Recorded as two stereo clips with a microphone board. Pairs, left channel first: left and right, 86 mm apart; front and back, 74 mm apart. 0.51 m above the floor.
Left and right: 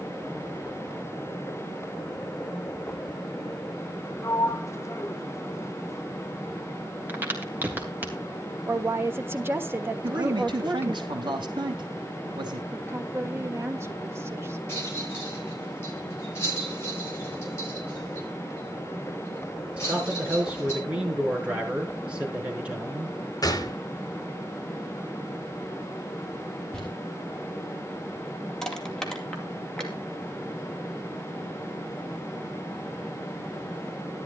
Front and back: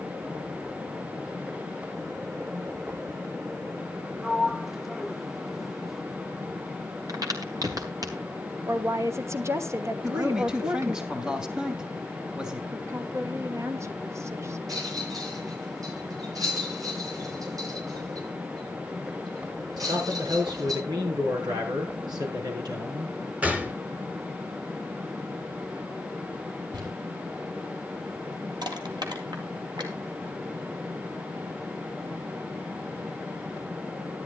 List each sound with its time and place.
4.2 s a sliding door: 95° left, 0.7 m
7.1 s a crack: 155° right, 3 m
8.7 s a woman speaking: 145° right, 1.3 m
10.0 s a man speaking: 100° right, 2.5 m
12.7 s a woman speaking: 140° right, 1.7 m
14.7 s a rattle: 150° left, 8.5 m
19.8 s a man speaking: 165° right, 6 m
23.4 s a gunshot: 115° left, 1.5 m
26.7 s crumpling: 175° left, 4.5 m
28.6 s crushing: 175° left, 2 m